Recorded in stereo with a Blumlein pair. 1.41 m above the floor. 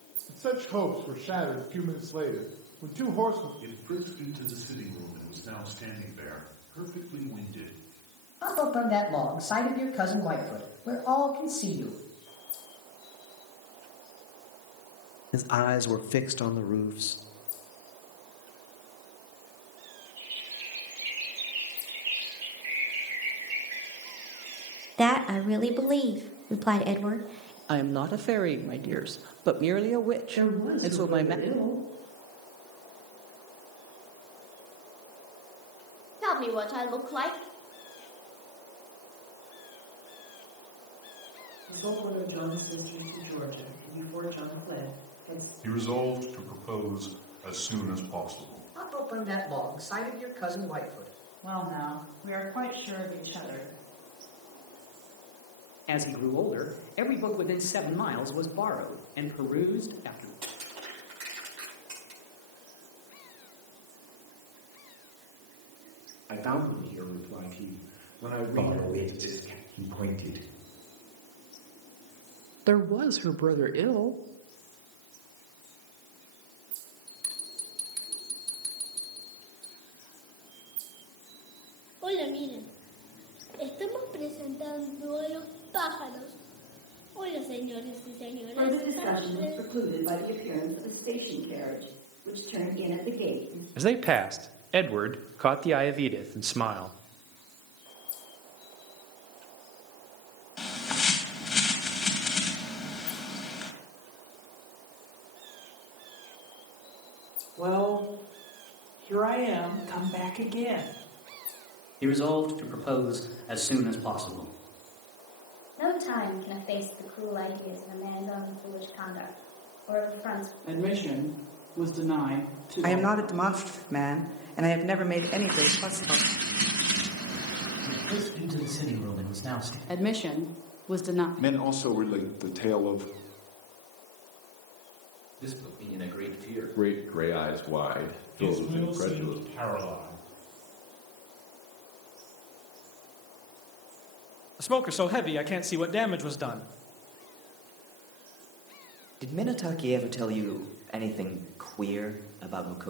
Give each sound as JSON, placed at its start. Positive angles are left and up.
{"t": 0.3, "sound": "a man speaking", "azimuth_deg": -30, "distance_m": 1.4}
{"t": 3.6, "sound": "a man speaking", "azimuth_deg": -55, "distance_m": 3.5}
{"t": 8.4, "sound": "a man speaking", "azimuth_deg": 25, "distance_m": 1.8}
{"t": 15.3, "sound": "a man speaking", "azimuth_deg": 55, "distance_m": 0.6}
{"t": 20.2, "sound": "a bird", "azimuth_deg": -55, "distance_m": 2.5}
{"t": 25.0, "sound": "a woman speaking", "azimuth_deg": -5, "distance_m": 1.1}
{"t": 27.7, "sound": "a woman speaking", "azimuth_deg": -40, "distance_m": 0.7}
{"t": 30.4, "sound": "a woman speaking", "azimuth_deg": -55, "distance_m": 1.2}
{"t": 36.2, "sound": "a woman speaking", "azimuth_deg": 5, "distance_m": 1.9}
{"t": 41.7, "sound": "a woman speaking", "azimuth_deg": -70, "distance_m": 3.0}
{"t": 45.6, "sound": "a man speaking", "azimuth_deg": -15, "distance_m": 5.0}
{"t": 48.8, "sound": "a man speaking", "azimuth_deg": -15, "distance_m": 4.0}
{"t": 51.4, "sound": "a woman speaking", "azimuth_deg": -65, "distance_m": 6.5}
{"t": 55.9, "sound": "a man speaking", "azimuth_deg": 60, "distance_m": 1.0}
{"t": 60.4, "sound": "crushing", "azimuth_deg": -50, "distance_m": 5.0}
{"t": 66.3, "sound": "a man speaking", "azimuth_deg": -45, "distance_m": 2.5}
{"t": 68.6, "sound": "a man speaking", "azimuth_deg": -55, "distance_m": 1.5}
{"t": 72.7, "sound": "a woman speaking", "azimuth_deg": -60, "distance_m": 0.5}
{"t": 77.1, "sound": "a bell", "azimuth_deg": -15, "distance_m": 5.5}
{"t": 82.0, "sound": "a child speaking", "azimuth_deg": -15, "distance_m": 1.8}
{"t": 88.6, "sound": "a woman speaking", "azimuth_deg": -55, "distance_m": 4.0}
{"t": 93.8, "sound": "a man speaking", "azimuth_deg": -30, "distance_m": 0.6}
{"t": 100.6, "sound": "a bird", "azimuth_deg": 15, "distance_m": 2.0}
{"t": 107.6, "sound": "a woman speaking", "azimuth_deg": -40, "distance_m": 3.0}
{"t": 112.0, "sound": "a man speaking", "azimuth_deg": 0, "distance_m": 2.5}
{"t": 115.8, "sound": "a woman speaking", "azimuth_deg": 55, "distance_m": 1.4}
{"t": 120.6, "sound": "a woman speaking", "azimuth_deg": -20, "distance_m": 3.5}
{"t": 122.8, "sound": "a woman speaking", "azimuth_deg": -5, "distance_m": 1.4}
{"t": 125.2, "sound": "a bird", "azimuth_deg": -65, "distance_m": 5.5}
{"t": 127.8, "sound": "a man speaking", "azimuth_deg": -10, "distance_m": 4.5}
{"t": 129.9, "sound": "a woman speaking", "azimuth_deg": 0, "distance_m": 1.0}
{"t": 131.4, "sound": "a man speaking", "azimuth_deg": 45, "distance_m": 1.1}
{"t": 135.4, "sound": "a man speaking", "azimuth_deg": -35, "distance_m": 4.0}
{"t": 136.8, "sound": "a man speaking", "azimuth_deg": 50, "distance_m": 0.7}
{"t": 138.4, "sound": "a man speaking", "azimuth_deg": -15, "distance_m": 6.0}
{"t": 144.6, "sound": "a man speaking", "azimuth_deg": 15, "distance_m": 0.9}
{"t": 149.2, "sound": "a man speaking", "azimuth_deg": -15, "distance_m": 1.5}